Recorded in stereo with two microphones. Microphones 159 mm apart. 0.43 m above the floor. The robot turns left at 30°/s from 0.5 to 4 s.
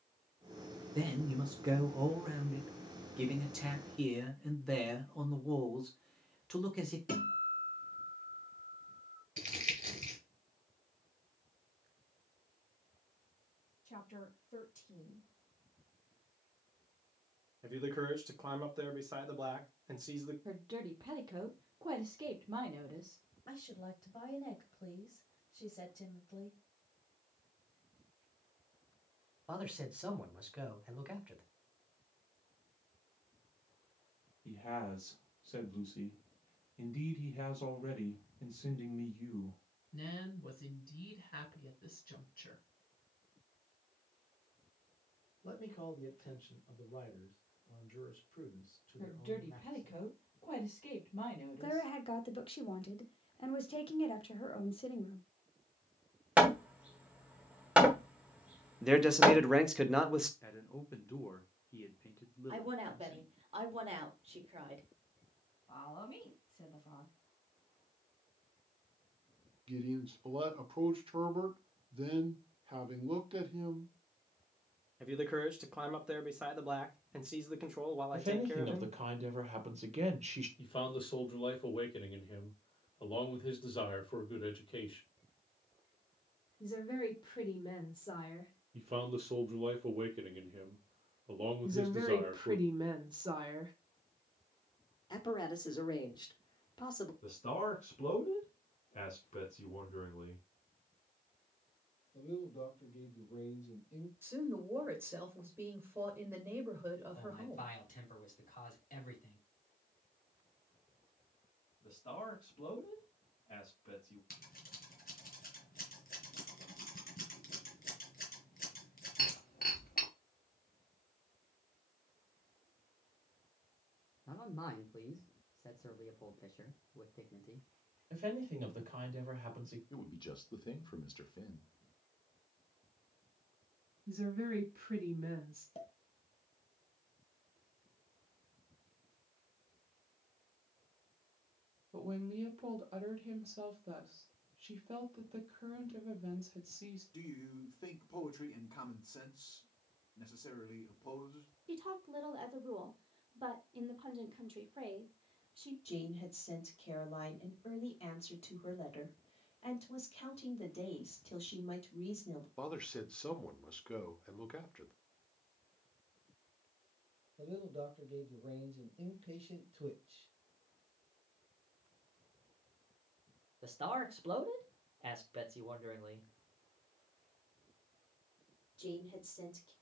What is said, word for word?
Then you must go all round it, giving a tap here and there on the walls to look as if Chapter thirteen. Have you the courage to climb up there beside the black and seize the... Her dirty petticoat quite escaped my notice. I should like to buy an egg, please, she said timidly. Father said someone must go and look after them. He has, said Lucy. Indeed he has already, in sending me you. Nan was indeed happy at this juncture. Let me call the attention of the writers on jurisprudence to Her their own dirty maxim. Petticoat quite escaped my notice. Clara had got the book she wanted and was taking it up to her own sitting room. Their decimated ranks could not withstand. At an open door he had painted little. I won out, Benny. I won out, she cried. Follow me, said the frog. Gideon Spilett approached Herbert, then, having looked at him... Have you the courage to climb up there beside the black and seize the control while I if take care of him? If anything of the kind ever happens again, she... He found the soldier life awakening in him, along with his desire for a good education. These are very pretty men, sire. He found the soldier life awakening in him, along with These his desire for... These are very pretty for... men, sire. Apparatus is arranged. Possibly... The star exploded? Asked Betsy wonderingly. The little doctor gave the reins and ink. Soon the war itself was being fought in the neighborhood of oh, her my home. My vile temper was the cause of everything. The star exploded? Asked Betsy. Not on mine, please, said Sir Leopold Fisher, with dignity. If anything of the kind ever happens, it would be just the thing for Mister Finn. These are very pretty men. But when Leopold uttered himself thus, she felt that the current of events had ceased. Do you think poetry and common sense necessarily opposed? She talked little as a rule, but in the pungent country phrase, she... Jane had sent Caroline an early answer to her letter, and was counting the days till she might reasonably... Father said someone must go and look after them. The little doctor gave the reins an impatient twitch. The star exploded? Asked Betsy wonderingly. Jane had sent...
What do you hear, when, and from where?
0.9 s a man speaking: 30° right (ahead or behind), 1.1 m; by 7.0 s 5° left (ahead or behind), 1.1 m
7.1 s a guitar: 60° left (ahead or behind), 2.5 m
9.4 s crumpling: 55° right (ahead or behind), 2 m
13.8 s a woman speaking: 55° left (ahead or behind), 2.5 m
17.6 s a man speaking: 25° right (ahead or behind), 1.3 m
20.4 s a woman speaking: 25° right (ahead or behind), 0.9 m
23.5 s a woman speaking: 30° left (ahead or behind), 2.5 m
29.5 s a man speaking: 5° right (ahead or behind), 1.4 m
34.5 s a man speaking: 50° left (ahead or behind), 1.2 m
39.9 s a woman speaking: 70° left (ahead or behind), 3 m
45.4 s a man speaking: 60° left (ahead or behind), 3 m
49.0 s a woman speaking: 45° left (ahead or behind), 2 m
51.6 s a woman speaking: 35° left (ahead or behind), 0.9 m
56.4 s hammering: 10° right (ahead or behind), 1.2 m
58.8 s a man speaking: 5° right (ahead or behind), 0.8 m
60.4 s a man speaking: 15° left (ahead or behind), 0.7 m
62.5 s a woman speaking: 40° right (ahead or behind), 1.5 m
65.7 s a woman speaking: 30° left (ahead or behind), 2.5 m
69.7 s a man speaking: 35° right (ahead or behind), 1.0 m
75.0 s a man speaking: 5° right (ahead or behind), 0.8 m
78.1 s a woman speaking: 45° right (ahead or behind), 1.2 m
80.6 s a man speaking: 35° left (ahead or behind), 1.6 m
86.6 s a woman speaking: 30° left (ahead or behind), 1.1 m
88.7 s a man speaking: 40° right (ahead or behind), 0.9 m
91.6 s a woman speaking: 30° right (ahead or behind), 1.1 m
95.1 s a man speaking: 30° left (ahead or behind), 1.1 m
97.2 s a man speaking: 50° left (ahead or behind), 2 m
102.1 s a man speaking: 50° left (ahead or behind), 2.5 m
104.2 s a woman speaking: 15° right (ahead or behind), 1.7 m
107.2 s a man speaking: 55° left (ahead or behind), 3 m
111.8 s a man speaking: 50° left (ahead or behind), 2.5 m
114.3 s scissors: 70° left (ahead or behind), 2 m
119.2 s breaking glass: 70° left (ahead or behind), 2.5 m
124.3 s a man speaking: 25° left (ahead or behind), 0.9 m
128.1 s a woman speaking: 55° right (ahead or behind), 2 m
129.9 s a man speaking: 30° left (ahead or behind), 0.9 m
134.1 s a woman speaking: 70° right (ahead or behind), 2 m
135.8 s a pop: 45° left (ahead or behind), 1.6 m
141.9 s a woman speaking: 40° right (ahead or behind), 1.9 m
147.1 s a man speaking: 30° left (ahead or behind), 1.0 m
151.7 s a woman speaking: 35° right (ahead or behind), 1.1 m
155.8 s a woman speaking: 40° left (ahead or behind), 2.5 m
162.6 s a man speaking: 5° left (ahead or behind), 0.8 m
167.4 s a man speaking: 40° right (ahead or behind), 1.7 m
173.6 s a man speaking: 40° right (ahead or behind), 1.0 m
178.8 s a woman speaking: 30° left (ahead or behind), 2 m